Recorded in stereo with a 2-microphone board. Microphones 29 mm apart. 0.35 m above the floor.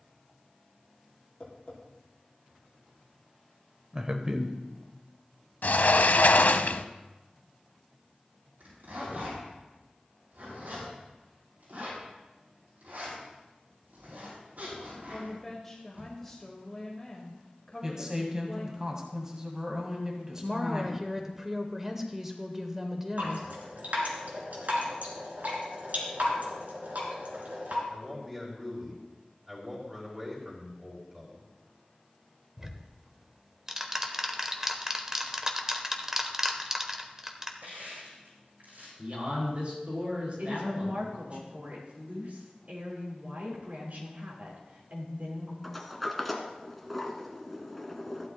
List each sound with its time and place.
1.4 s tapping: 30° left (ahead or behind), 5.5 m
3.9 s a man speaking: 30° right (ahead or behind), 1.1 m
5.6 s a sliding door: 80° left, 0.5 m
8.6 s a zipper: 70° right (ahead or behind), 6.5 m
15.1 s a woman speaking: 10° left (ahead or behind), 1.4 m
17.8 s a woman speaking: 20° right (ahead or behind), 1.8 m
20.4 s a woman speaking: 15° right (ahead or behind), 1.0 m
23.2 s dripping: 70° right (ahead or behind), 3.5 m
27.9 s a man speaking: 15° right (ahead or behind), 3.5 m
32.6 s ticking: 15° right (ahead or behind), 1.0 m
37.6 s crushing: 80° right, 5.5 m
39.0 s a man speaking: 45° right (ahead or behind), 5 m
40.4 s a woman speaking: 65° right (ahead or behind), 4.5 m
45.6 s a sliding door: centre (ahead or behind), 1.4 m